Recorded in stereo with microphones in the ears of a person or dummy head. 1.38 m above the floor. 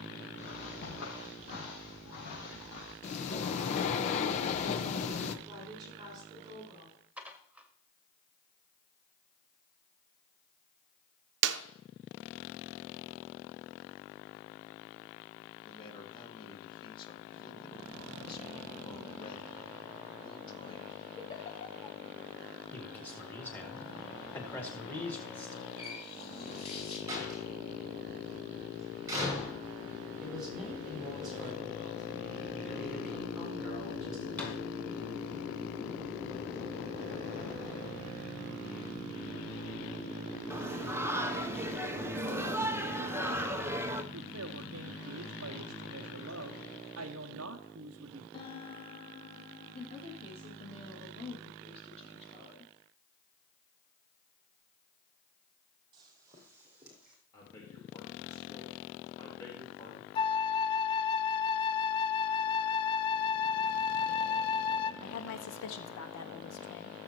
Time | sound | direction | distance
0.4 | footsteps | 60° left (ahead or behind) | 5.5 m
3.0 | breathing | 35° left (ahead or behind) | 1.0 m
5.5 | a woman speaking | 25° right (ahead or behind) | 5.5 m
7.2 | dishes clattering | 5° right (ahead or behind) | 1.4 m
11.4 | a clap | 70° right (ahead or behind) | 0.7 m
15.7 | a man speaking | 25° left (ahead or behind) | 2 m
21.2 | a giggle | 40° left (ahead or behind) | 3 m
22.7 | a man speaking | 15° left (ahead or behind) | 2 m
25.8 | a running tap | 30° left (ahead or behind) | 8 m
27.1 | a door slam | 20° right (ahead or behind) | 6.5 m
30.2 | a man speaking | 5° right (ahead or behind) | 8 m
34.4 | a thud | 5° left (ahead or behind) | 3.5 m
40.5 | singing | 15° right (ahead or behind) | 0.7 m
44.1 | a woman speaking | 55° right (ahead or behind) | 0.6 m
48.3 | a piano | 25° left (ahead or behind) | 2 m
49.7 | a woman speaking | 40° left (ahead or behind) | 2.5 m
55.9 | footsteps | 30° right (ahead or behind) | 2.5 m
57.3 | a man speaking | 15° left (ahead or behind) | 3.5 m
60.1 | a flute | 25° left (ahead or behind) | 0.5 m
65.0 | a woman speaking | 75° left (ahead or behind) | 1.4 m